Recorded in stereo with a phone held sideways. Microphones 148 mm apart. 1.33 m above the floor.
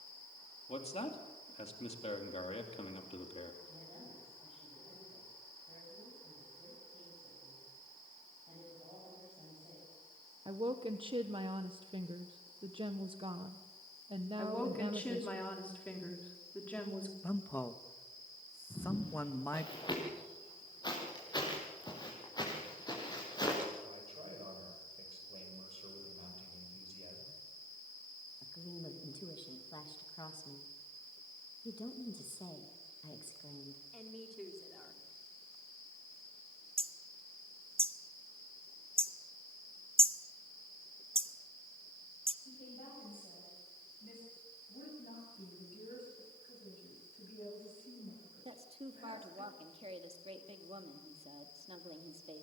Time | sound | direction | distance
0.7 | a man speaking | 50° left (ahead or behind) | 2.5 m
3.6 | a woman speaking | 40° right (ahead or behind) | 9.5 m
10.4 | a woman speaking | 35° right (ahead or behind) | 1.0 m
14.4 | a woman speaking | 10° left (ahead or behind) | 3.5 m
17.2 | a man speaking | 15° left (ahead or behind) | 1.1 m
18.7 | footsteps | 35° left (ahead or behind) | 5.5 m
23.8 | a man speaking | 45° right (ahead or behind) | 6.5 m
28.4 | a woman speaking | 30° left (ahead or behind) | 1.9 m
33.9 | a woman speaking | centre (ahead or behind) | 3.5 m
36.8 | hammering | 45° right (ahead or behind) | 0.7 m
42.5 | a woman speaking | 85° left | 8.5 m
44.7 | a woman speaking | 85° left | 9 m
48.5 | a woman speaking | 45° right (ahead or behind) | 2 m